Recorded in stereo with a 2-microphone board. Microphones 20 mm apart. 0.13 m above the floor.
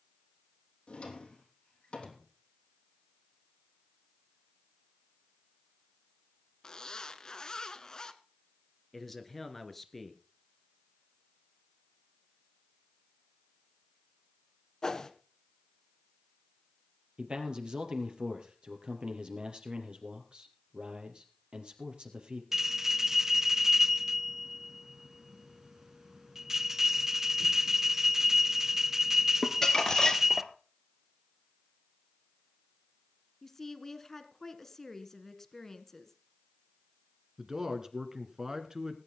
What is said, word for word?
It is of him I would speak. He bounds exultingly forth to accompany his master in his walks, rides, and sports of the field. You see, we have had quite a series of experiences. The dogs working five to a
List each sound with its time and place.
0.9 s a drawer: 65° left (ahead or behind), 3.5 m
6.6 s a zipper: 40° left (ahead or behind), 1.1 m
8.9 s a man speaking: 10° left (ahead or behind), 1.6 m
14.8 s a whoosh: 30° left (ahead or behind), 1.6 m
17.2 s a man speaking: 55° right (ahead or behind), 3.5 m
22.5 s a bell: 20° right (ahead or behind), 0.5 m
29.4 s crumpling: 35° left (ahead or behind), 1.4 m
33.4 s a woman speaking: 20° left (ahead or behind), 1.5 m
37.4 s a man speaking: 30° right (ahead or behind), 1.8 m